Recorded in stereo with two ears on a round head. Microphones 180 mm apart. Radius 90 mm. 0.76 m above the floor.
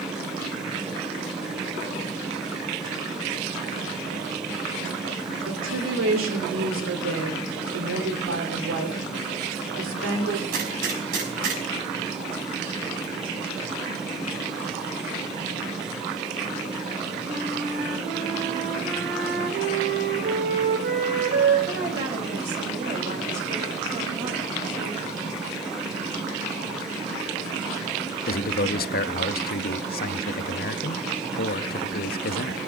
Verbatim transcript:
Continuation rules the day, denoted by white. The spangled Is it devoted to spirit hours to the Scientific American, or to the Greek Gazette?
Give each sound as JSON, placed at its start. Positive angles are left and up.
{"t": 5.5, "sound": "a woman speaking", "side_deg": -70, "distance_m": 3.0}
{"t": 10.5, "sound": "a gunshot", "side_deg": -45, "distance_m": 4.5}
{"t": 17.3, "sound": "a flute", "side_deg": -55, "distance_m": 3.0}
{"t": 21.7, "sound": "a woman speaking", "side_deg": -40, "distance_m": 5.0}
{"t": 28.2, "sound": "a man speaking", "side_deg": 45, "distance_m": 0.6}